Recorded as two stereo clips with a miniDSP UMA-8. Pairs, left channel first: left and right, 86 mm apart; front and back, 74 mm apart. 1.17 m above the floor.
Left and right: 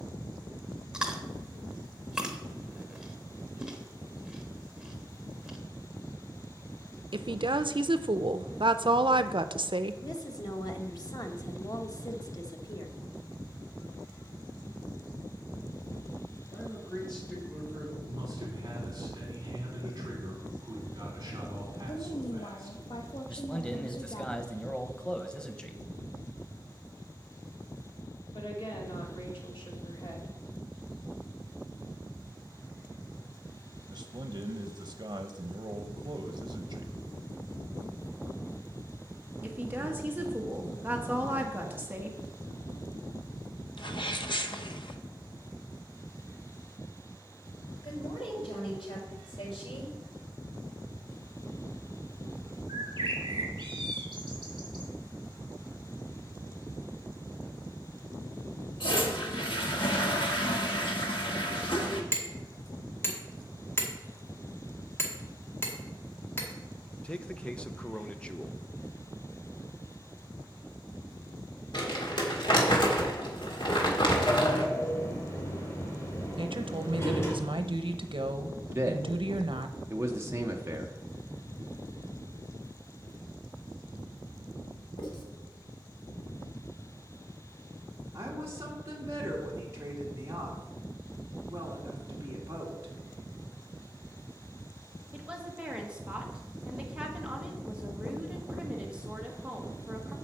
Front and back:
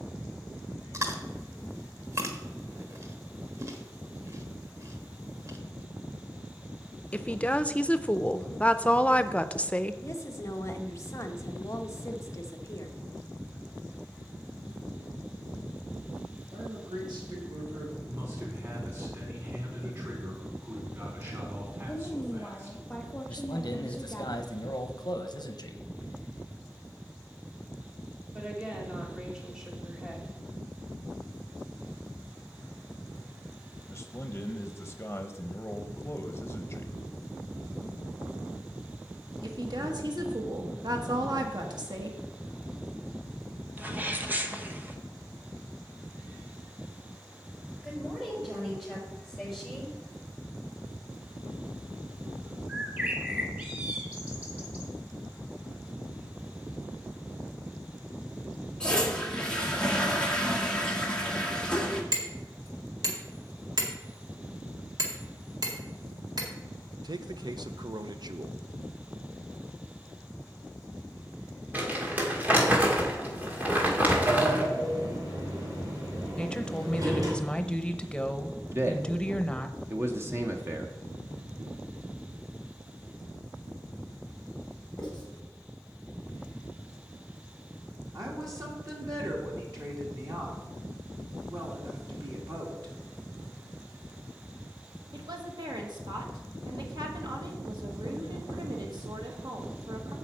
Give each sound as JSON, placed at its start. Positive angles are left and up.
{"t": 0.9, "sound": "chewing", "azimuth_deg": -165, "distance_m": 1.1}
{"t": 7.1, "sound": "a woman speaking", "azimuth_deg": -75, "distance_m": 0.5}
{"t": 10.0, "sound": "a woman speaking", "azimuth_deg": 50, "distance_m": 1.1}
{"t": 16.5, "sound": "a man speaking", "azimuth_deg": 175, "distance_m": 4.0}
{"t": 18.1, "sound": "a man speaking", "azimuth_deg": -130, "distance_m": 4.0}
{"t": 21.9, "sound": "a woman speaking", "azimuth_deg": 70, "distance_m": 0.9}
{"t": 23.3, "sound": "a man speaking", "azimuth_deg": 10, "distance_m": 1.0}
{"t": 28.3, "sound": "a woman speaking", "azimuth_deg": 100, "distance_m": 2.5}
{"t": 33.9, "sound": "a man speaking", "azimuth_deg": -65, "distance_m": 0.6}
{"t": 39.4, "sound": "a woman speaking", "azimuth_deg": -155, "distance_m": 1.3}
{"t": 43.8, "sound": "a sneeze", "azimuth_deg": 110, "distance_m": 1.0}
{"t": 47.8, "sound": "a woman speaking", "azimuth_deg": 100, "distance_m": 4.5}
{"t": 52.7, "sound": "a bird", "azimuth_deg": -115, "distance_m": 1.6}
{"t": 58.8, "sound": "a toilet flushing", "azimuth_deg": 75, "distance_m": 1.5}
{"t": 62.1, "sound": "hammering", "azimuth_deg": 155, "distance_m": 2.0}
{"t": 67.0, "sound": "a man speaking", "azimuth_deg": 165, "distance_m": 0.6}
{"t": 71.7, "sound": "crumpling", "azimuth_deg": 115, "distance_m": 1.8}
{"t": 74.3, "sound": "a sliding door", "azimuth_deg": 150, "distance_m": 3.0}
{"t": 76.4, "sound": "a woman speaking", "azimuth_deg": -80, "distance_m": 0.7}
{"t": 78.7, "sound": "a man speaking", "azimuth_deg": -140, "distance_m": 0.8}
{"t": 85.0, "sound": "writing", "azimuth_deg": 80, "distance_m": 3.5}
{"t": 88.1, "sound": "a woman speaking", "azimuth_deg": -145, "distance_m": 2.0}
{"t": 95.1, "sound": "a woman speaking", "azimuth_deg": -165, "distance_m": 1.6}